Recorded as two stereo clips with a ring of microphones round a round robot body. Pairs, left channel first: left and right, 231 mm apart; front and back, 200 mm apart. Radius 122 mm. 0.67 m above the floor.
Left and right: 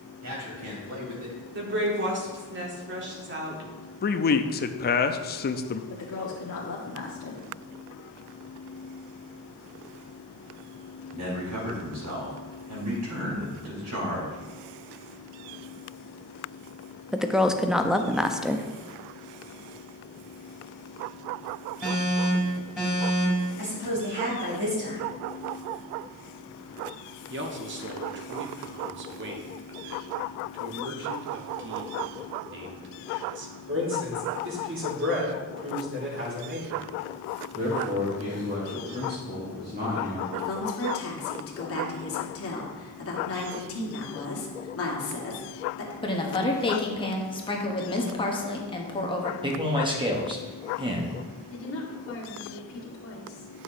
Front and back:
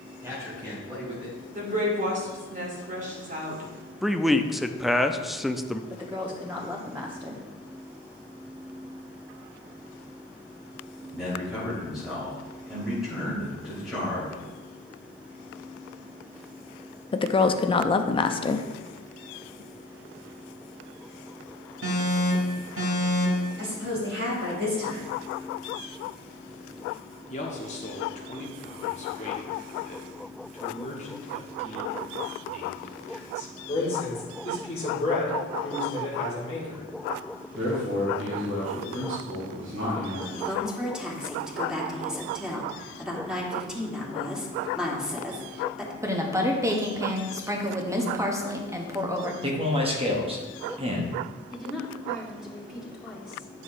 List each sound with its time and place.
0.2 s a man speaking: 100° right, 3.5 m; by 1.4 s 115° right, 3.5 m
1.6 s a woman speaking: 125° right, 1.8 m
4.0 s a man speaking: 90° left, 0.6 m
5.9 s a woman speaking: 100° left, 1.1 m
11.1 s a man speaking: 90° right, 3 m
17.1 s a woman speaking: 5° right, 0.6 m
21.8 s an alarm: 175° right, 3.5 m
23.6 s a woman speaking: 130° right, 3.5 m
27.3 s a man speaking: 55° right, 1.2 m
33.7 s a man speaking: 65° right, 2.5 m
37.5 s a man speaking: 150° right, 3 m
40.3 s a woman speaking: 95° left, 1.9 m
46.0 s a woman speaking: 125° left, 1.2 m
49.4 s a man speaking: 140° right, 1.3 m
51.5 s a woman speaking: 90° left, 2 m